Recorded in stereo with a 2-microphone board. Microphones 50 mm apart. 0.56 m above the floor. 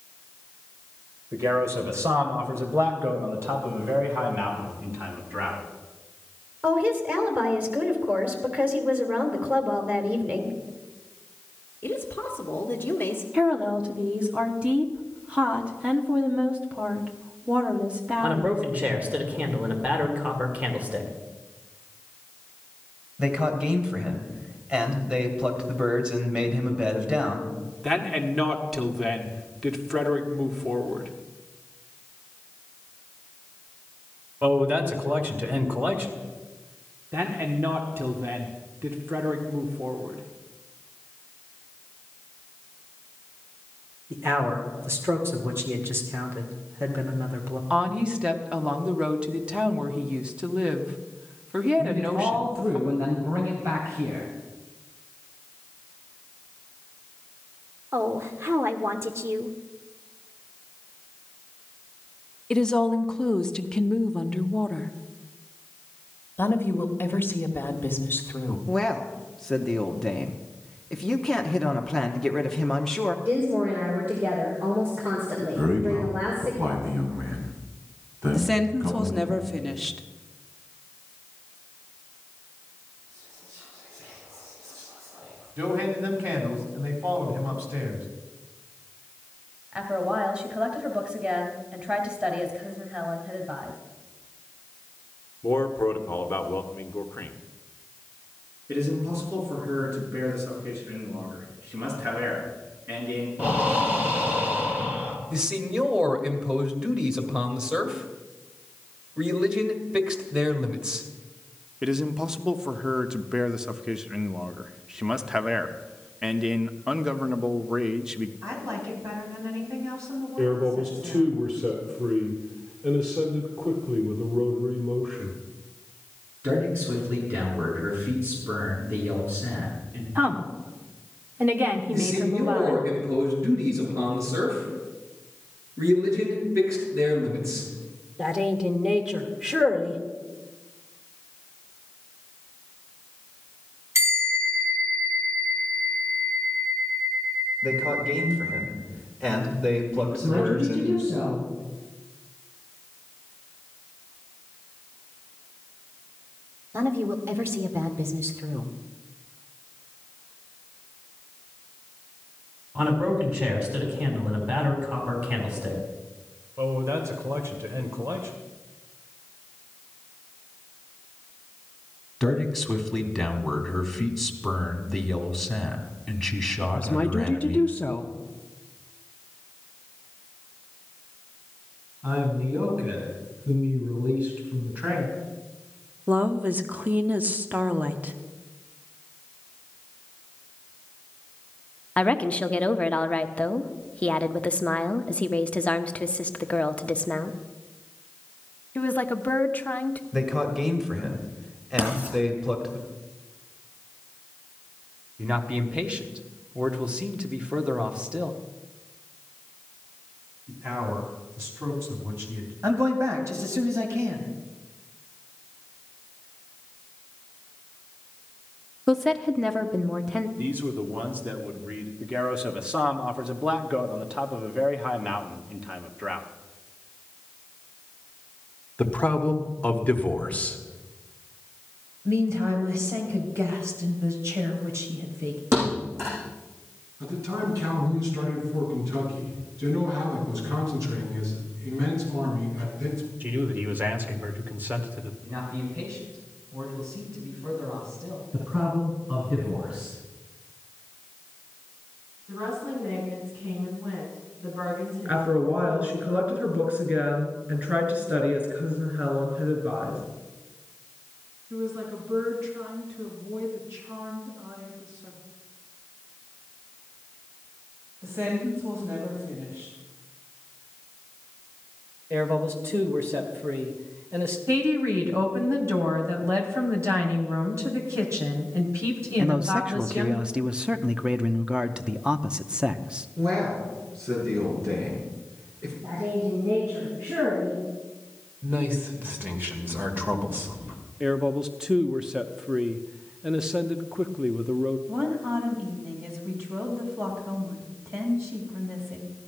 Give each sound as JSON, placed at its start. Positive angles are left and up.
{"t": 1.3, "sound": "a man speaking", "side_deg": -65, "distance_m": 2.5}
{"t": 6.6, "sound": "a woman speaking", "side_deg": -35, "distance_m": 2.5}
{"t": 11.8, "sound": "a woman speaking", "side_deg": 35, "distance_m": 1.4}
{"t": 13.3, "sound": "a woman speaking", "side_deg": -25, "distance_m": 1.1}
{"t": 18.2, "sound": "a man speaking", "side_deg": -30, "distance_m": 2.0}
{"t": 23.2, "sound": "a man speaking", "side_deg": -25, "distance_m": 3.0}
{"t": 27.8, "sound": "a man speaking", "side_deg": 0, "distance_m": 1.7}
{"t": 34.4, "sound": "a man speaking", "side_deg": -40, "distance_m": 2.0}
{"t": 37.1, "sound": "a man speaking", "side_deg": -50, "distance_m": 1.3}
{"t": 44.1, "sound": "a man speaking", "side_deg": -55, "distance_m": 2.0}
{"t": 47.7, "sound": "a woman speaking", "side_deg": -20, "distance_m": 1.1}
{"t": 51.8, "sound": "a man speaking", "side_deg": -70, "distance_m": 2.5}
{"t": 57.9, "sound": "a woman speaking", "side_deg": -60, "distance_m": 1.1}
{"t": 62.5, "sound": "a woman speaking", "side_deg": 15, "distance_m": 0.7}
{"t": 66.4, "sound": "a woman speaking", "side_deg": 45, "distance_m": 1.4}
{"t": 68.7, "sound": "a man speaking", "side_deg": 5, "distance_m": 0.9}
{"t": 73.2, "sound": "a woman speaking", "side_deg": -40, "distance_m": 2.5}
{"t": 75.5, "sound": "a man speaking", "side_deg": -70, "distance_m": 4.5}
{"t": 78.3, "sound": "a woman speaking", "side_deg": 0, "distance_m": 1.0}
{"t": 83.1, "sound": "whispering", "side_deg": -85, "distance_m": 8.5}
{"t": 85.6, "sound": "a man speaking", "side_deg": -50, "distance_m": 4.0}
{"t": 89.7, "sound": "a woman speaking", "side_deg": -20, "distance_m": 2.0}
{"t": 95.4, "sound": "a man speaking", "side_deg": 50, "distance_m": 1.1}
{"t": 98.7, "sound": "a man speaking", "side_deg": -60, "distance_m": 6.5}
{"t": 103.4, "sound": "breathing", "side_deg": -30, "distance_m": 1.9}
{"t": 105.3, "sound": "a man speaking", "side_deg": -20, "distance_m": 1.9}
{"t": 111.8, "sound": "a man speaking", "side_deg": -10, "distance_m": 0.7}
{"t": 118.4, "sound": "a woman speaking", "side_deg": -80, "distance_m": 4.5}
{"t": 120.4, "sound": "a man speaking", "side_deg": -30, "distance_m": 2.0}
{"t": 126.4, "sound": "a man speaking", "side_deg": -50, "distance_m": 7.5}
{"t": 130.2, "sound": "a woman speaking", "side_deg": -40, "distance_m": 1.4}
{"t": 131.9, "sound": "a man speaking", "side_deg": -80, "distance_m": 7.5}
{"t": 138.2, "sound": "a woman speaking", "side_deg": -15, "distance_m": 2.0}
{"t": 143.9, "sound": "a bell", "side_deg": -80, "distance_m": 4.5}
{"t": 147.6, "sound": "a man speaking", "side_deg": -25, "distance_m": 1.9}
{"t": 149.9, "sound": "a woman speaking", "side_deg": -85, "distance_m": 8.5}
{"t": 156.7, "sound": "a woman speaking", "side_deg": -60, "distance_m": 1.6}
{"t": 162.8, "sound": "a man speaking", "side_deg": -45, "distance_m": 4.0}
{"t": 166.6, "sound": "a man speaking", "side_deg": -70, "distance_m": 1.7}
{"t": 172.2, "sound": "a man speaking", "side_deg": 0, "distance_m": 1.8}
{"t": 176.6, "sound": "a woman speaking", "side_deg": 25, "distance_m": 0.7}
{"t": 182.0, "sound": "a man speaking", "side_deg": -40, "distance_m": 5.0}
{"t": 186.1, "sound": "a woman speaking", "side_deg": -35, "distance_m": 0.7}
{"t": 192.0, "sound": "a woman speaking", "side_deg": 25, "distance_m": 0.8}
{"t": 198.8, "sound": "a woman speaking", "side_deg": 35, "distance_m": 0.8}
{"t": 200.1, "sound": "a man speaking", "side_deg": -10, "distance_m": 1.6}
{"t": 201.8, "sound": "writing", "side_deg": -35, "distance_m": 4.5}
{"t": 205.2, "sound": "a man speaking", "side_deg": -20, "distance_m": 1.3}
{"t": 210.5, "sound": "a man speaking", "side_deg": -55, "distance_m": 4.0}
{"t": 212.6, "sound": "a man speaking", "side_deg": -70, "distance_m": 3.0}
{"t": 218.9, "sound": "a woman speaking", "side_deg": 0, "distance_m": 0.7}
{"t": 220.4, "sound": "a man speaking", "side_deg": -35, "distance_m": 1.6}
{"t": 222.0, "sound": "a man speaking", "side_deg": -20, "distance_m": 1.1}
{"t": 228.8, "sound": "a man speaking", "side_deg": 30, "distance_m": 1.2}
{"t": 232.1, "sound": "a woman speaking", "side_deg": -65, "distance_m": 3.0}
{"t": 235.5, "sound": "a thud", "side_deg": -70, "distance_m": 8.5}
{"t": 237.0, "sound": "a man speaking", "side_deg": -80, "distance_m": 7.5}
{"t": 243.2, "sound": "a man speaking", "side_deg": -40, "distance_m": 1.6}
{"t": 245.2, "sound": "a man speaking", "side_deg": -75, "distance_m": 5.0}
{"t": 248.3, "sound": "a man speaking", "side_deg": -25, "distance_m": 3.5}
{"t": 252.3, "sound": "a woman speaking", "side_deg": -80, "distance_m": 6.5}
{"t": 255.1, "sound": "a woman speaking", "side_deg": -35, "distance_m": 6.5}
{"t": 261.5, "sound": "a woman speaking", "side_deg": -65, "distance_m": 5.5}
{"t": 268.0, "sound": "a woman speaking", "side_deg": -55, "distance_m": 3.0}
{"t": 272.1, "sound": "a man speaking", "side_deg": -60, "distance_m": 2.5}
{"t": 274.5, "sound": "a woman speaking", "side_deg": -70, "distance_m": 3.0}
{"t": 279.2, "sound": "a man speaking", "side_deg": -20, "distance_m": 0.6}
{"t": 283.2, "sound": "a man speaking", "side_deg": -85, "distance_m": 7.0}
{"t": 285.8, "sound": "a woman speaking", "side_deg": -70, "distance_m": 5.0}
{"t": 288.4, "sound": "a man speaking", "side_deg": -40, "distance_m": 2.5}
{"t": 291.0, "sound": "a man speaking", "side_deg": -15, "distance_m": 0.6}
{"t": 294.9, "sound": "a woman speaking", "side_deg": -55, "distance_m": 3.0}